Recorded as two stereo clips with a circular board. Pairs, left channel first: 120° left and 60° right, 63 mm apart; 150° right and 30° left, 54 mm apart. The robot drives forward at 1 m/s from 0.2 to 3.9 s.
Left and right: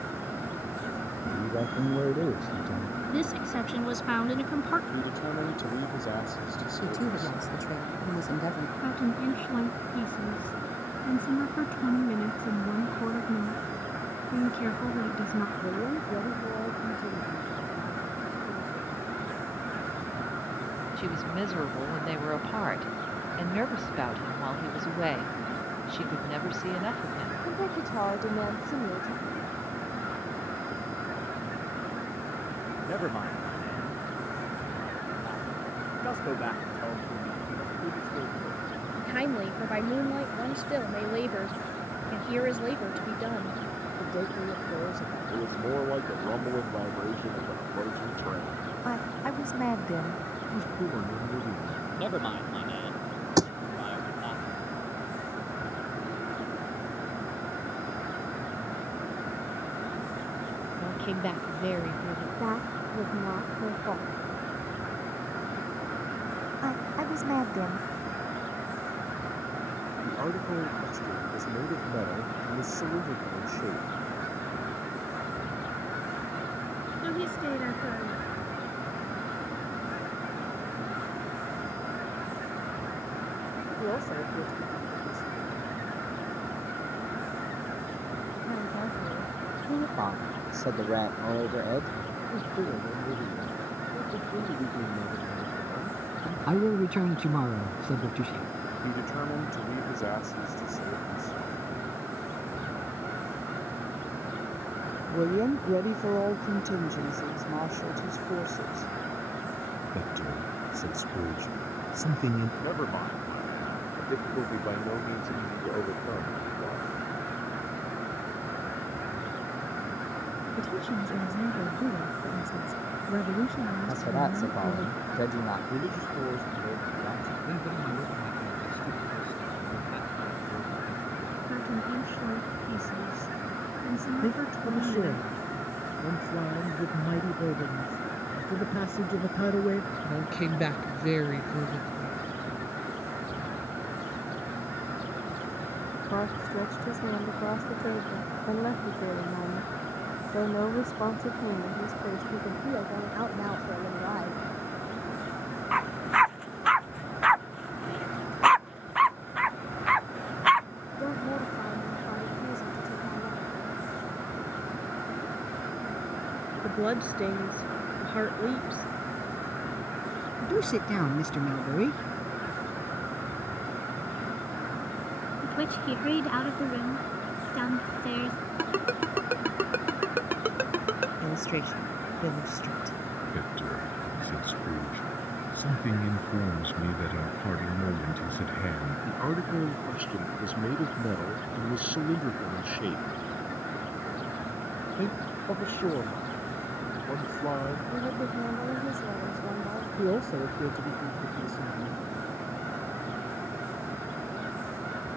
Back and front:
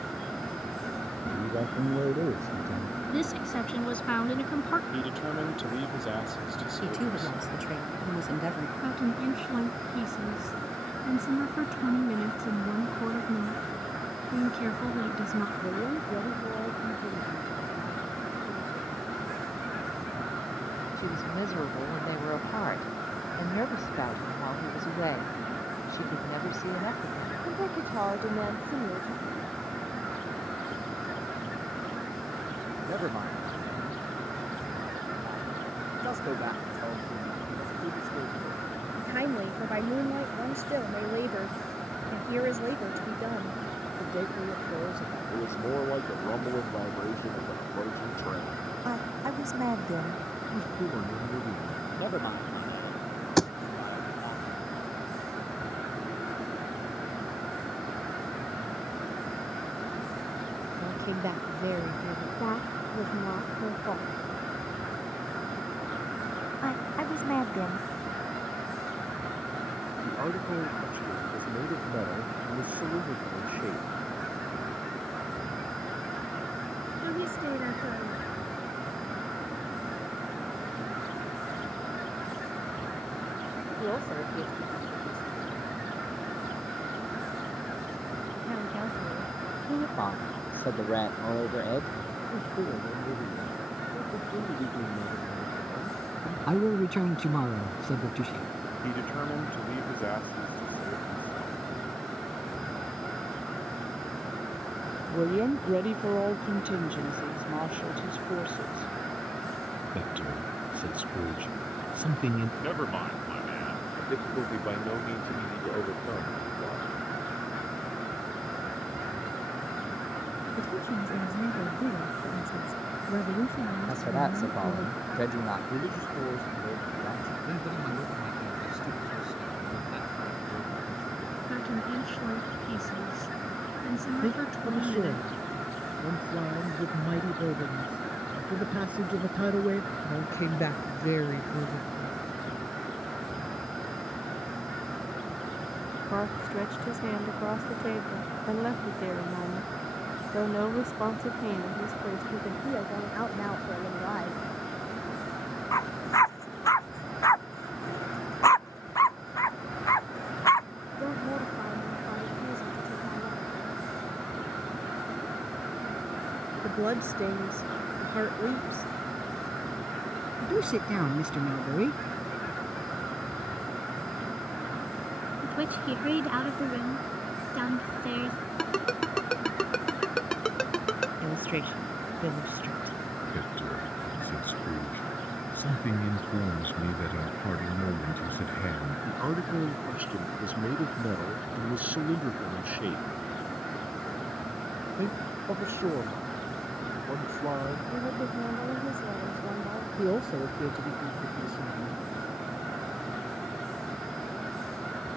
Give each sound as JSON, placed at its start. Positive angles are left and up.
{"t": 1.2, "sound": "a man speaking", "azimuth_deg": 15}
{"t": 3.1, "sound": "a woman speaking", "azimuth_deg": -35}
{"t": 4.9, "sound": "a man speaking", "azimuth_deg": 115}
{"t": 6.8, "sound": "a woman speaking", "azimuth_deg": 110}
{"t": 8.8, "sound": "a woman speaking", "azimuth_deg": 100}
{"t": 15.6, "sound": "a woman speaking", "azimuth_deg": 160}
{"t": 21.0, "sound": "a woman speaking", "azimuth_deg": -145}
{"t": 27.4, "sound": "a woman speaking", "azimuth_deg": 85}
{"t": 32.9, "sound": "a man speaking", "azimuth_deg": 50}
{"t": 39.0, "sound": "a woman speaking", "azimuth_deg": 10}
{"t": 44.0, "sound": "a man speaking", "azimuth_deg": 105}
{"t": 45.3, "sound": "a man speaking", "azimuth_deg": -110}
{"t": 48.9, "sound": "a woman speaking", "azimuth_deg": 50}
{"t": 50.5, "sound": "a man speaking", "azimuth_deg": -150}
{"t": 52.0, "sound": "a man speaking", "azimuth_deg": -170}
{"t": 53.4, "sound": "a thud", "azimuth_deg": -65}
{"t": 60.8, "sound": "a woman speaking", "azimuth_deg": 50}
{"t": 62.4, "sound": "a woman speaking", "azimuth_deg": -125}
{"t": 66.6, "sound": "a woman speaking", "azimuth_deg": -90}
{"t": 70.0, "sound": "a man speaking", "azimuth_deg": -30}
{"t": 77.0, "sound": "a woman speaking", "azimuth_deg": 55}
{"t": 83.8, "sound": "a woman speaking", "azimuth_deg": 145}
{"t": 88.4, "sound": "a woman speaking", "azimuth_deg": 105}
{"t": 90.0, "sound": "a man speaking", "azimuth_deg": -95}
{"t": 92.2, "sound": "a man speaking", "azimuth_deg": -165}
{"t": 96.5, "sound": "a man speaking", "azimuth_deg": -80}
{"t": 98.8, "sound": "a man speaking", "azimuth_deg": 155}
{"t": 105.1, "sound": "a woman speaking", "azimuth_deg": -35}
{"t": 110.0, "sound": "a man speaking", "azimuth_deg": -30}
{"t": 112.6, "sound": "a man speaking", "azimuth_deg": 130}
{"t": 114.0, "sound": "a man speaking", "azimuth_deg": 155}
{"t": 120.6, "sound": "a woman speaking", "azimuth_deg": -150}
{"t": 123.9, "sound": "a man speaking", "azimuth_deg": 135}
{"t": 125.7, "sound": "a man speaking", "azimuth_deg": -110}
{"t": 127.5, "sound": "a man speaking", "azimuth_deg": 95}
{"t": 131.4, "sound": "a woman speaking", "azimuth_deg": -65}
{"t": 134.2, "sound": "a man speaking", "azimuth_deg": 90}
{"t": 140.0, "sound": "a woman speaking", "azimuth_deg": -160}
{"t": 146.1, "sound": "a woman speaking", "azimuth_deg": 110}
{"t": 152.6, "sound": "a woman speaking", "azimuth_deg": -70}
{"t": 155.7, "sound": "a dog barking", "azimuth_deg": -140}
{"t": 161.0, "sound": "a woman speaking", "azimuth_deg": 75}
{"t": 166.6, "sound": "a woman speaking", "azimuth_deg": 0}
{"t": 170.4, "sound": "a man speaking", "azimuth_deg": 60}
{"t": 175.4, "sound": "a woman speaking", "azimuth_deg": 70}
{"t": 178.6, "sound": "a ringtone", "azimuth_deg": -80}
{"t": 181.2, "sound": "a woman speaking", "azimuth_deg": 80}
{"t": 183.3, "sound": "a man speaking", "azimuth_deg": 170}
{"t": 189.1, "sound": "a man speaking", "azimuth_deg": -10}
{"t": 195.0, "sound": "a man speaking", "azimuth_deg": 65}
{"t": 197.9, "sound": "a woman speaking", "azimuth_deg": -15}
{"t": 200.0, "sound": "a woman speaking", "azimuth_deg": -45}